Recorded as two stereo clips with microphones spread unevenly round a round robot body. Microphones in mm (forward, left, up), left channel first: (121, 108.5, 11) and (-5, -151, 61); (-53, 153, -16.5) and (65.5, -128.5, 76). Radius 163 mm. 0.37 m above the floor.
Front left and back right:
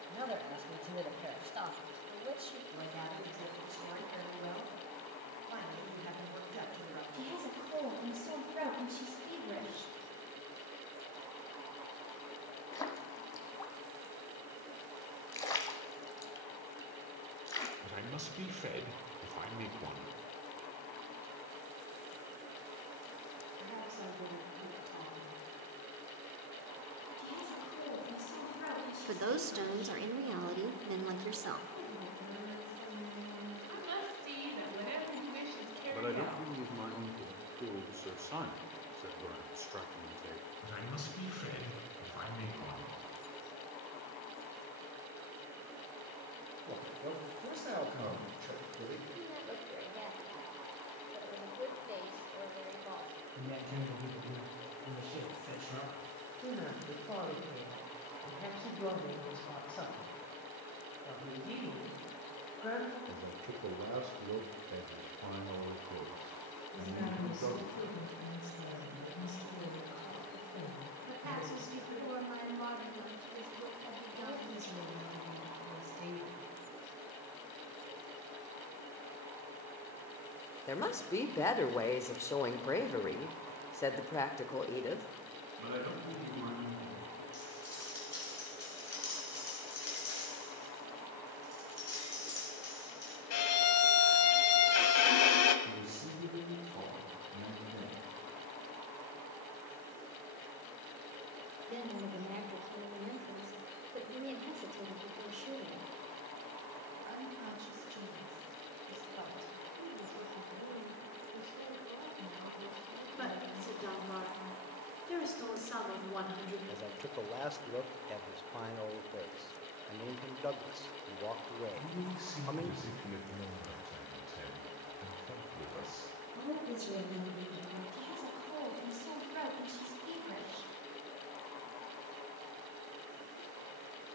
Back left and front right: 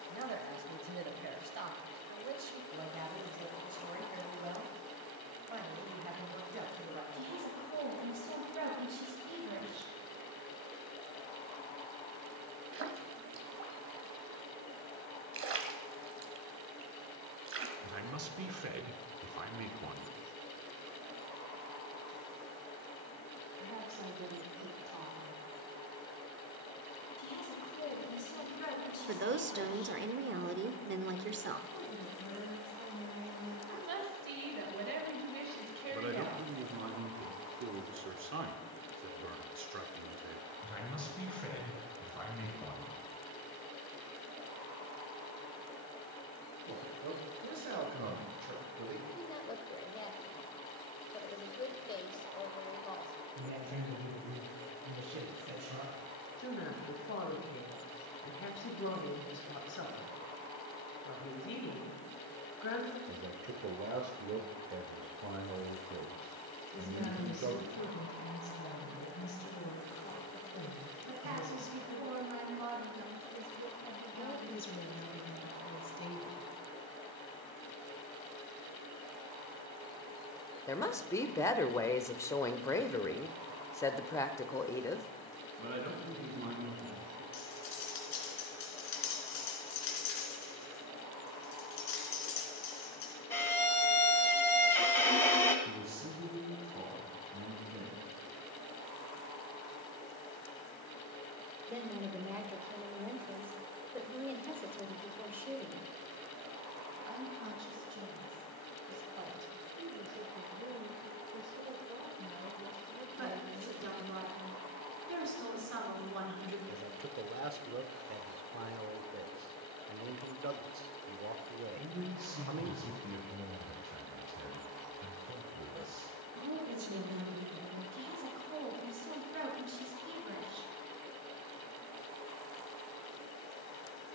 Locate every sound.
0.1 s a man speaking: 40° right, 1.9 m
2.7 s a man speaking: 140° right, 3 m
7.1 s a woman speaking: 55° right, 9 m
12.7 s a splash: 15° right, 1.4 m
17.8 s a man speaking: 55° right, 1.0 m
23.6 s a woman speaking: 100° right, 1.5 m
27.2 s a woman speaking: 115° left, 4.5 m
29.1 s a woman speaking: 125° right, 0.9 m
31.7 s a woman speaking: 155° left, 4 m
33.7 s a woman speaking: 90° right, 2 m
35.9 s a man speaking: 25° right, 1.0 m
40.6 s a man speaking: 30° left, 4 m
46.7 s a man speaking: 55° right, 2 m
49.1 s a woman speaking: 150° left, 1.3 m
53.4 s a man speaking: 80° right, 5.5 m
56.4 s a woman speaking: 145° left, 2.5 m
63.1 s a man speaking: 120° right, 1.2 m
66.7 s a woman speaking: 85° left, 5 m
71.0 s a woman speaking: 90° right, 4 m
74.1 s a woman speaking: 175° left, 2.0 m
80.7 s a woman speaking: 110° left, 0.8 m
85.6 s a man speaking: 125° right, 5 m
87.3 s cutlery clinking: 145° left, 2.5 m
93.3 s a violin: 35° left, 1.2 m
95.7 s a man speaking: 120° right, 2.5 m
101.7 s a woman speaking: 175° right, 1.4 m
107.0 s a woman speaking: 125° right, 2.5 m
109.8 s a woman speaking: 130° right, 1.4 m
113.2 s a woman speaking: 20° right, 5 m
116.7 s a man speaking: 15° right, 1.1 m
121.8 s a man speaking: 20° right, 1.9 m
126.3 s a woman speaking: 70° right, 5 m
127.9 s a woman speaking: 125° right, 3 m